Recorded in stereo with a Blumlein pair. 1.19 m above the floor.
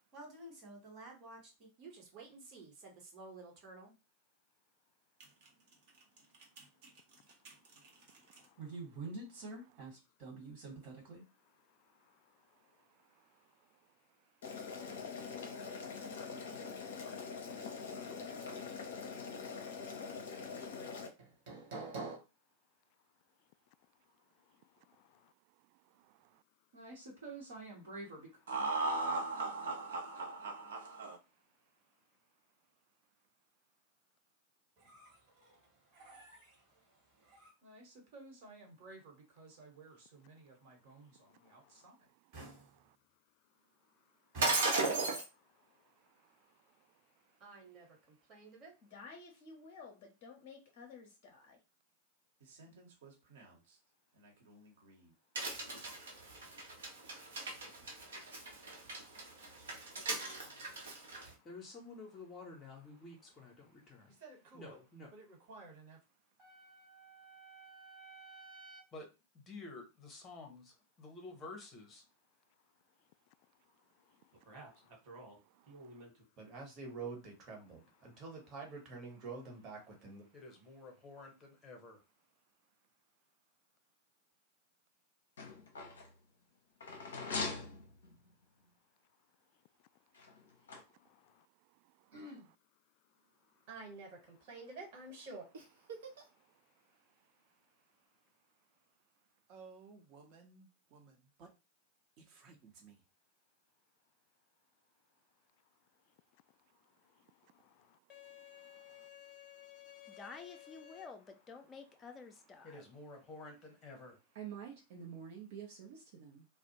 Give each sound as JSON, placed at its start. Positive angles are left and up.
{"t": 0.1, "sound": "a woman speaking", "azimuth_deg": -35, "distance_m": 1.3}
{"t": 1.8, "sound": "a woman speaking", "azimuth_deg": -40, "distance_m": 1.0}
{"t": 5.2, "sound": "typing on a keyboard", "azimuth_deg": -50, "distance_m": 0.8}
{"t": 8.6, "sound": "a man speaking", "azimuth_deg": -40, "distance_m": 1.3}
{"t": 14.4, "sound": "boiling", "azimuth_deg": 60, "distance_m": 0.6}
{"t": 21.2, "sound": "hammering", "azimuth_deg": -55, "distance_m": 0.8}
{"t": 26.7, "sound": "a woman speaking", "azimuth_deg": -65, "distance_m": 0.9}
{"t": 28.5, "sound": "laughter", "azimuth_deg": -65, "distance_m": 0.7}
{"t": 34.8, "sound": "a squeak", "azimuth_deg": -40, "distance_m": 1.2}
{"t": 37.6, "sound": "a woman speaking", "azimuth_deg": -50, "distance_m": 1.2}
{"t": 42.3, "sound": "knocking", "azimuth_deg": -35, "distance_m": 1.3}
{"t": 44.4, "sound": "breaking glass", "azimuth_deg": -60, "distance_m": 0.8}
{"t": 47.4, "sound": "a woman speaking", "azimuth_deg": -35, "distance_m": 1.1}
{"t": 48.8, "sound": "a woman speaking", "azimuth_deg": 40, "distance_m": 0.7}
{"t": 52.4, "sound": "a man speaking", "azimuth_deg": -55, "distance_m": 1.0}
{"t": 55.4, "sound": "a crack", "azimuth_deg": -65, "distance_m": 0.8}
{"t": 61.5, "sound": "a woman speaking", "azimuth_deg": 25, "distance_m": 0.7}
{"t": 64.1, "sound": "a man speaking", "azimuth_deg": -50, "distance_m": 1.3}
{"t": 66.4, "sound": "a trumpet", "azimuth_deg": -25, "distance_m": 1.1}
{"t": 68.9, "sound": "a man speaking", "azimuth_deg": 25, "distance_m": 0.9}
{"t": 74.3, "sound": "a man speaking", "azimuth_deg": -35, "distance_m": 1.3}
{"t": 76.4, "sound": "a man speaking", "azimuth_deg": -35, "distance_m": 1.1}
{"t": 80.3, "sound": "a man speaking", "azimuth_deg": 20, "distance_m": 0.9}
{"t": 85.4, "sound": "a rattle", "azimuth_deg": 65, "distance_m": 0.6}
{"t": 92.1, "sound": "throat clearing", "azimuth_deg": -55, "distance_m": 1.2}
{"t": 93.7, "sound": "a woman speaking", "azimuth_deg": -45, "distance_m": 1.3}
{"t": 95.5, "sound": "a giggle", "azimuth_deg": -60, "distance_m": 0.7}
{"t": 99.5, "sound": "a woman speaking", "azimuth_deg": -45, "distance_m": 0.8}
{"t": 101.4, "sound": "a man speaking", "azimuth_deg": -40, "distance_m": 0.8}
{"t": 108.1, "sound": "a violin", "azimuth_deg": 30, "distance_m": 0.6}
{"t": 110.1, "sound": "a woman speaking", "azimuth_deg": 20, "distance_m": 0.5}
{"t": 112.6, "sound": "a man speaking", "azimuth_deg": 25, "distance_m": 1.0}
{"t": 114.3, "sound": "a woman speaking", "azimuth_deg": -55, "distance_m": 0.6}